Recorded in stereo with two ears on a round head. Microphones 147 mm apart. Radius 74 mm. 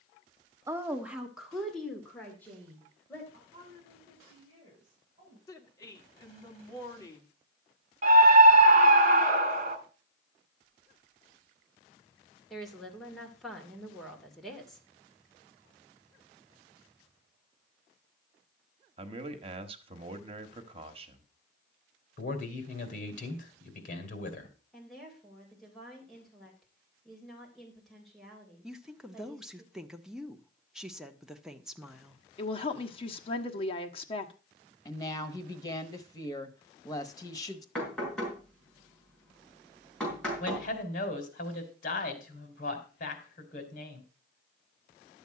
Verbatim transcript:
Oh, how could you?" cried Jane. "Let" one hundred fifty years. Almost eight in the morning. There is little enough fun in the world as it is. I merely ask from ordinary precaution. Toward the evening of the eighteenth, you began to wither. And therefore the divine intellect is not in potentiality. You think of those who think of you, she said with a faint smile. It will help me through splendidly, I expect. And now he began to fear lest he should... When heaven knows I would have died to have brought back her good name.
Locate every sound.
0.7 s a woman speaking: 20° right (ahead or behind), 1.2 m; by 3.2 s 15° left (ahead or behind), 3.5 m
3.3 s a woman speaking: 25° right (ahead or behind), 7.5 m
5.5 s a woman speaking: 20° left (ahead or behind), 2.0 m
8.0 s a scream: 50° right (ahead or behind), 3 m
12.5 s a woman speaking: centre (ahead or behind), 2.5 m
19.0 s a man speaking: 35° right (ahead or behind), 1.3 m
22.2 s a man speaking: 50° left (ahead or behind), 2.5 m
24.7 s a woman speaking: centre (ahead or behind), 3.5 m
28.6 s a woman speaking: 5° right (ahead or behind), 1.1 m
32.4 s a woman speaking: 35° left (ahead or behind), 1.3 m
34.9 s a woman speaking: 20° left (ahead or behind), 1.2 m
37.8 s knocking: 5° left (ahead or behind), 6 m
40.4 s a man speaking: 55° left (ahead or behind), 3 m